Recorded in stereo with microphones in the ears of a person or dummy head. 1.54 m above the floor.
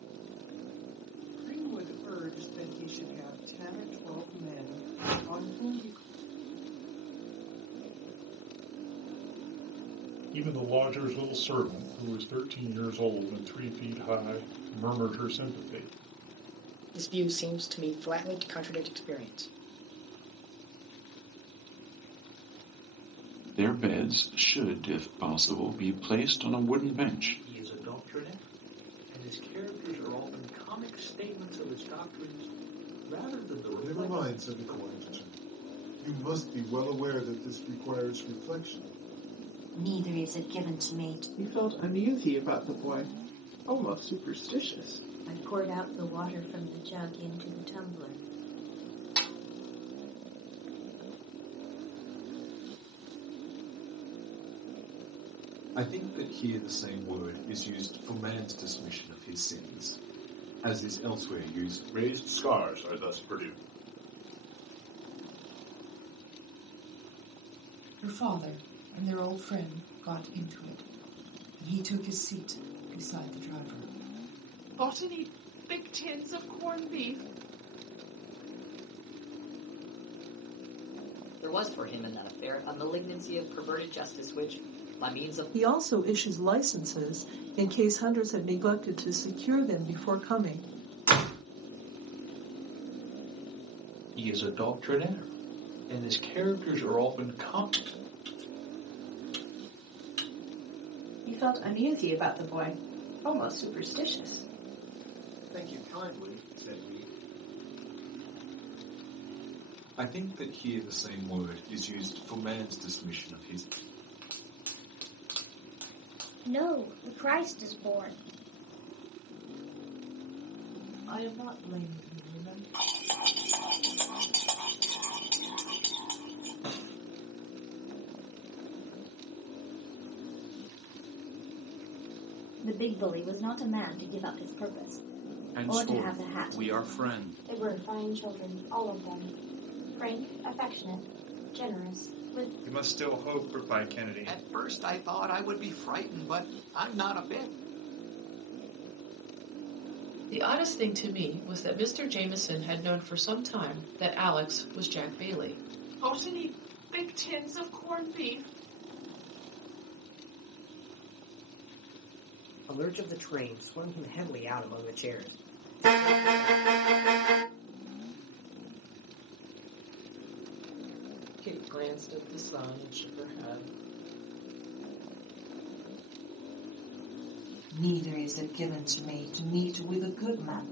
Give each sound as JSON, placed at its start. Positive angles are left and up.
{"t": 1.4, "sound": "a woman speaking", "side_deg": -5, "distance_m": 1.3}
{"t": 5.0, "sound": "a whoosh", "side_deg": -10, "distance_m": 0.6}
{"t": 10.3, "sound": "a man speaking", "side_deg": -35, "distance_m": 1.2}
{"t": 16.9, "sound": "a man speaking", "side_deg": 0, "distance_m": 0.5}
{"t": 23.6, "sound": "a man speaking", "side_deg": -5, "distance_m": 0.7}
{"t": 27.4, "sound": "a man speaking", "side_deg": -40, "distance_m": 1.3}
{"t": 33.8, "sound": "a man speaking", "side_deg": -25, "distance_m": 1.3}
{"t": 39.8, "sound": "a woman speaking", "side_deg": -5, "distance_m": 0.5}
{"t": 41.4, "sound": "a woman speaking", "side_deg": 50, "distance_m": 0.7}
{"t": 45.3, "sound": "a woman speaking", "side_deg": 5, "distance_m": 0.8}
{"t": 49.2, "sound": "a snare drum", "side_deg": 10, "distance_m": 0.7}
{"t": 55.8, "sound": "a man speaking", "side_deg": -20, "distance_m": 1.2}
{"t": 61.9, "sound": "a man speaking", "side_deg": -15, "distance_m": 1.1}
{"t": 68.0, "sound": "a woman speaking", "side_deg": -80, "distance_m": 1.0}
{"t": 74.8, "sound": "a woman speaking", "side_deg": -45, "distance_m": 0.6}
{"t": 81.4, "sound": "a man speaking", "side_deg": 40, "distance_m": 0.6}
{"t": 85.5, "sound": "a woman speaking", "side_deg": -60, "distance_m": 0.6}
{"t": 91.1, "sound": "a door slam", "side_deg": -45, "distance_m": 1.6}
{"t": 94.2, "sound": "a man speaking", "side_deg": -20, "distance_m": 1.0}
{"t": 97.7, "sound": "typing on a keyboard", "side_deg": -35, "distance_m": 1.6}
{"t": 101.3, "sound": "a woman speaking", "side_deg": -20, "distance_m": 1.4}
{"t": 105.5, "sound": "a man speaking", "side_deg": -35, "distance_m": 1.2}
{"t": 110.0, "sound": "a man speaking", "side_deg": -5, "distance_m": 1.0}
{"t": 113.7, "sound": "a pop", "side_deg": -15, "distance_m": 0.5}
{"t": 116.5, "sound": "a woman speaking", "side_deg": -35, "distance_m": 0.8}
{"t": 121.1, "sound": "a woman speaking", "side_deg": 10, "distance_m": 1.5}
{"t": 122.7, "sound": "cutlery clinking", "side_deg": 15, "distance_m": 1.1}
{"t": 126.6, "sound": "a snare drum", "side_deg": 10, "distance_m": 1.9}
{"t": 132.6, "sound": "a woman speaking", "side_deg": 20, "distance_m": 0.6}
{"t": 135.6, "sound": "a man speaking", "side_deg": -65, "distance_m": 0.6}
{"t": 137.5, "sound": "a woman speaking", "side_deg": 5, "distance_m": 1.3}
{"t": 142.6, "sound": "a man speaking", "side_deg": -55, "distance_m": 0.6}
{"t": 144.3, "sound": "a man speaking", "side_deg": -50, "distance_m": 0.5}
{"t": 150.3, "sound": "a woman speaking", "side_deg": -40, "distance_m": 1.2}
{"t": 156.0, "sound": "a woman speaking", "side_deg": -45, "distance_m": 1.6}
{"t": 162.7, "sound": "a man speaking", "side_deg": 40, "distance_m": 0.6}
{"t": 165.8, "sound": "a violin", "side_deg": -80, "distance_m": 0.5}
{"t": 171.4, "sound": "a woman speaking", "side_deg": -55, "distance_m": 1.1}
{"t": 177.7, "sound": "a woman speaking", "side_deg": 25, "distance_m": 0.9}